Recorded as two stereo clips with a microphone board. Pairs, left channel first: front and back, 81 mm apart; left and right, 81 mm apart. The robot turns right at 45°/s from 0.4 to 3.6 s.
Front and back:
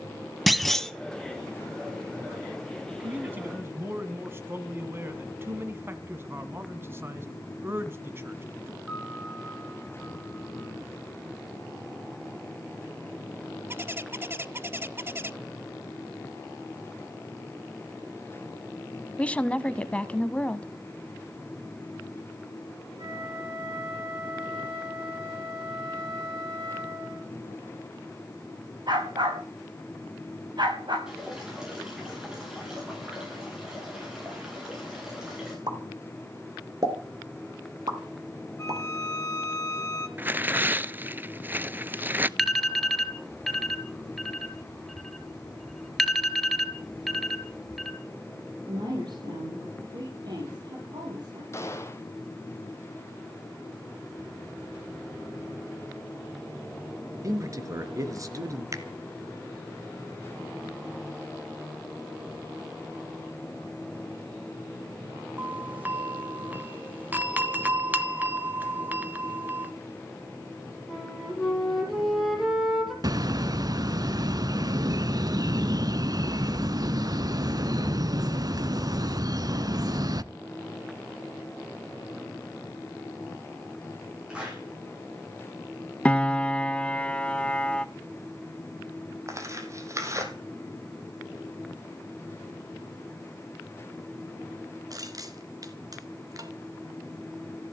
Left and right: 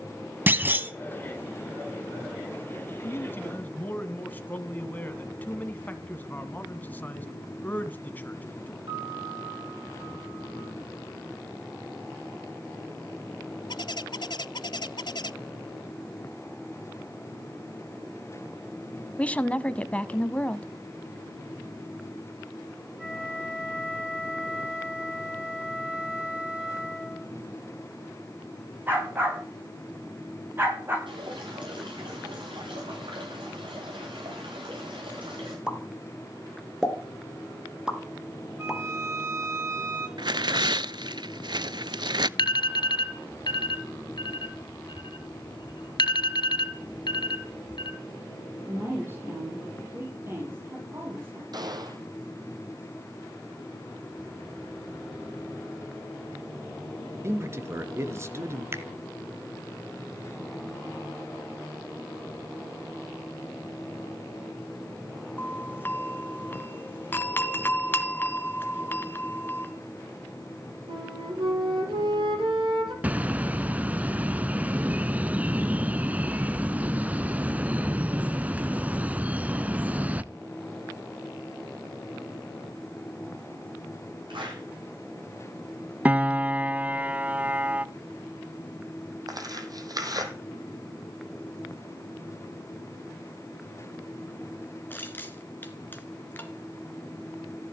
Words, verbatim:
The community becomes more and more strongly aware that too many factors of our modern society urge the church to do. We shall never get back in the world. In particular, it has stood in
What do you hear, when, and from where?
0.5 s a clunk: 90° right, 1.1 m; by 0.9 s 70° right, 1.1 m
2.9 s a man speaking: 115° left, 2 m; by 8.8 s 145° left, 2 m
8.9 s a piano: 100° right, 5 m
13.7 s a bird: 120° left, 0.5 m
19.2 s a woman speaking: 45° left, 1.1 m
23.0 s a flute: 170° right, 5.5 m
28.9 s a dog barking: 155° right, 6 m
31.1 s dripping: 100° right, 8.5 m
35.7 s a pop: 170° right, 3 m
38.6 s a violin: 40° right, 2 m
40.2 s tearing paper: 115° right, 0.5 m
42.4 s an alarm: 90° left, 4.5 m
48.7 s a woman speaking: 150° right, 6 m
51.5 s a gunshot: 55° right, 2 m
57.2 s a man speaking: 140° right, 3 m
58.7 s a finger snap: 140° right, 2 m
65.4 s a doorbell: 130° left, 1.6 m
70.9 s a flute: 95° right, 5 m
73.0 s a bird: 160° right, 0.7 m
84.3 s a clap: 105° right, 8 m
86.0 s a piano: 50° right, 0.6 m
89.3 s tearing paper: 130° right, 3.5 m
94.9 s crushing: 155° left, 2.5 m